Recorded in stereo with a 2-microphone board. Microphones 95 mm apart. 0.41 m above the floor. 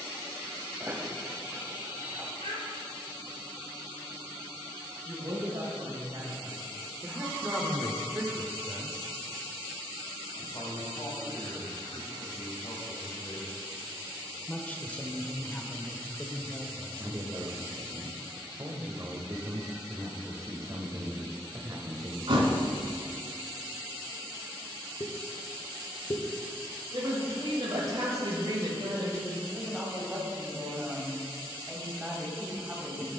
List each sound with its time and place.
0.8 s a squeak: 25° right (ahead or behind), 1.2 m
2.4 s a child speaking: 85° left, 3 m
5.0 s a man speaking: 55° right (ahead or behind), 2 m
7.0 s a man speaking: 25° right (ahead or behind), 0.9 m
10.3 s a man speaking: 50° left (ahead or behind), 2 m
14.5 s a man speaking: 15° left (ahead or behind), 1.1 m
17.0 s a man speaking: 35° right (ahead or behind), 1.3 m
22.3 s a thud: 65° right (ahead or behind), 1.3 m
25.0 s a pop: 40° left (ahead or behind), 0.8 m
26.9 s a woman speaking: 55° right (ahead or behind), 1.5 m
29.5 s a woman speaking: 5° right (ahead or behind), 2 m